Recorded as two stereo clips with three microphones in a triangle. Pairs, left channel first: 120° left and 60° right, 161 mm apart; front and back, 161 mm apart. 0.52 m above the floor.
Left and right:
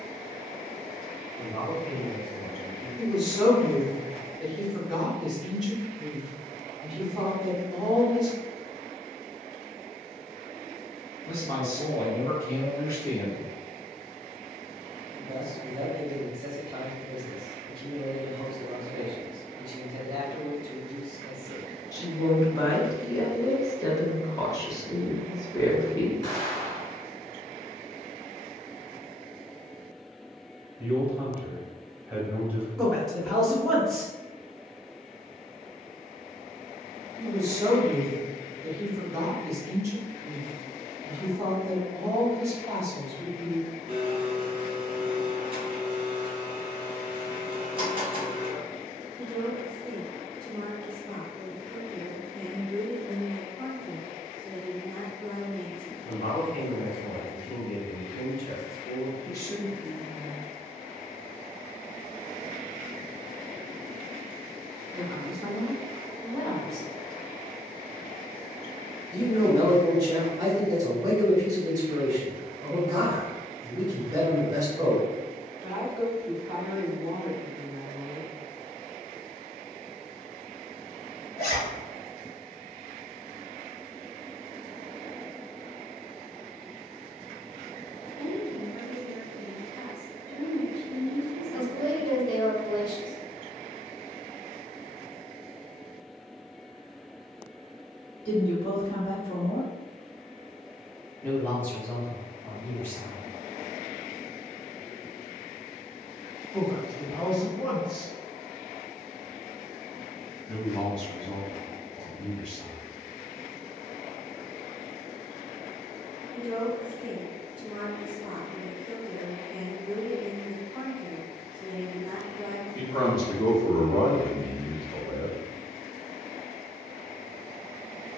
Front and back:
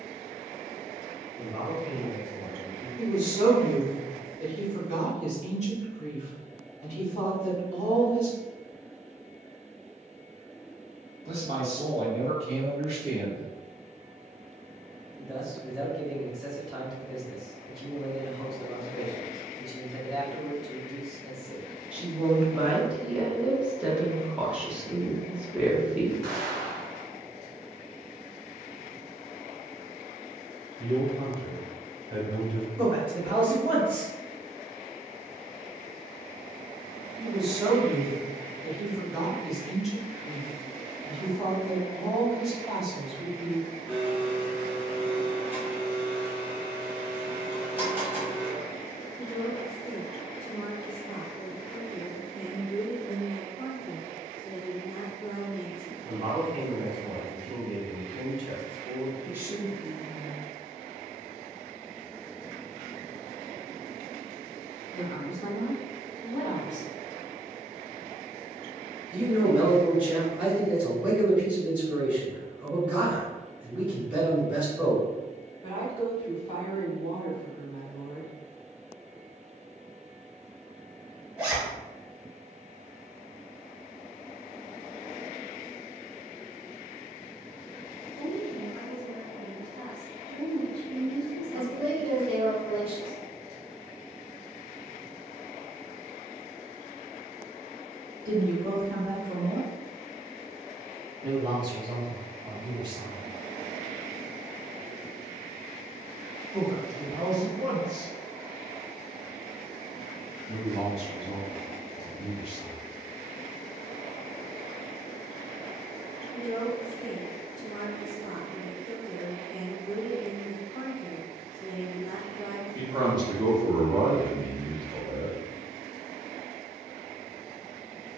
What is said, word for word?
He was so moved that he forgot his ancient grief, and he thought that all his Bless my soul, I never can understand it. Thus, without giving excessive time to the business, accumulated a host of observations, which he intended afterwards to reduce as safe. "She won't bite?" he added, stepping cautiously with his bare feet. The old hunter had no difficulty. Go back to the palace at once! He was so moved that he forgot his ancient grief, and he thought that all his castles would be He drove a stake to mark the spot where the courtier ran rooted when he had harmed him, so that he would not throttle Nancy. When Molly came the next morning, the king gave him ten chests full of It shouldn't be here. The arms, my lord? What arms? Do you know, Melody, old chap, I think that's a regular piece of inspiration. A regatta, and we can bet on the best boat. But I'd go through fire and water for her, my lord. Thank the king for his barefooted task, during which he amused himself as belated as they are fallacious. Didn't you both come back for more? No loss resulted on either side. Go back to the palace at once! No loss resulted on either side. He drove a stake to mark the spot where the courtier ran rooted when he had harmed him, so that he would not drive. He promised to go for a ride with me, mused the lad.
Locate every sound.
1.4 s a man speaking: 75° left, 0.9 m
3.0 s a woman speaking: 30° left, 1.4 m
11.2 s a man speaking: straight behind, 1.2 m
15.2 s a man speaking: 95° right, 0.7 m
21.9 s a woman speaking: 110° left, 0.6 m
26.2 s an explosion: 60° left, 1.8 m
30.8 s a man speaking: 135° right, 1.0 m
32.8 s a man speaking: 155° right, 0.8 m
37.2 s a woman speaking: 95° right, 1.0 m
43.9 s a blender: 105° right, 0.8 m
49.2 s a woman speaking: 40° left, 1.2 m
56.0 s a man speaking: 145° left, 1.3 m
59.3 s a woman speaking: 135° left, 0.6 m
64.9 s a woman speaking: 35° left, 1.1 m
69.1 s a man speaking: 105° right, 1.2 m
75.6 s a woman speaking: 30° left, 1.0 m
81.4 s a zipper: 100° left, 1.1 m
88.2 s a woman speaking: 70° left, 1.2 m
91.5 s a woman speaking: 160° left, 0.8 m
98.2 s a woman speaking: 135° left, 1.5 m
101.2 s a man speaking: 175° right, 0.9 m
106.5 s a man speaking: 175° left, 1.1 m
110.5 s a man speaking: 35° left, 1.7 m
116.3 s a woman speaking: 15° left, 1.7 m
122.8 s a man speaking: 155° left, 0.7 m